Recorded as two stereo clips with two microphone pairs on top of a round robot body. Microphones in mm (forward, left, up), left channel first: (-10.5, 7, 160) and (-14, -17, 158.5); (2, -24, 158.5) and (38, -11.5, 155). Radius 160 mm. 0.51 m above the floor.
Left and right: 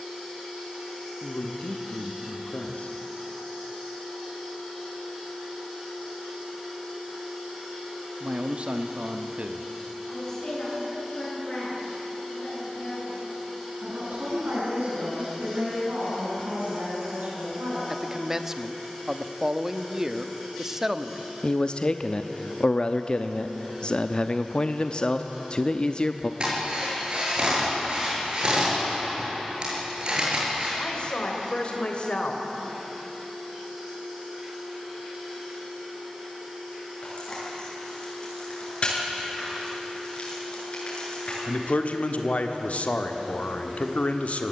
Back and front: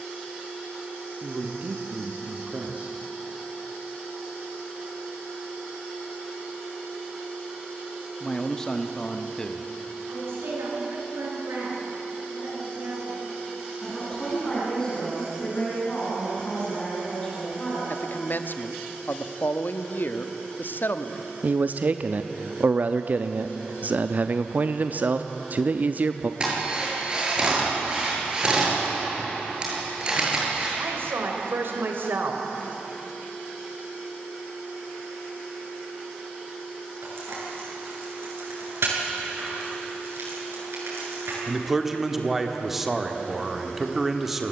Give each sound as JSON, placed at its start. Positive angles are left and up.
{"t": 1.2, "sound": "a woman speaking", "azimuth_deg": 70, "distance_m": 1.6}
{"t": 8.2, "sound": "a man speaking", "azimuth_deg": -85, "distance_m": 1.3}
{"t": 10.1, "sound": "a woman speaking", "azimuth_deg": 15, "distance_m": 9.5}
{"t": 13.8, "sound": "a woman speaking", "azimuth_deg": -90, "distance_m": 8.0}
{"t": 17.9, "sound": "a man speaking", "azimuth_deg": -165, "distance_m": 1.3}
{"t": 21.4, "sound": "a man speaking", "azimuth_deg": 40, "distance_m": 0.9}
{"t": 26.4, "sound": "a drill", "azimuth_deg": -45, "distance_m": 8.0}
{"t": 30.8, "sound": "a woman speaking", "azimuth_deg": 35, "distance_m": 3.5}
{"t": 37.0, "sound": "frying", "azimuth_deg": 35, "distance_m": 8.5}
{"t": 41.5, "sound": "a man speaking", "azimuth_deg": 100, "distance_m": 1.6}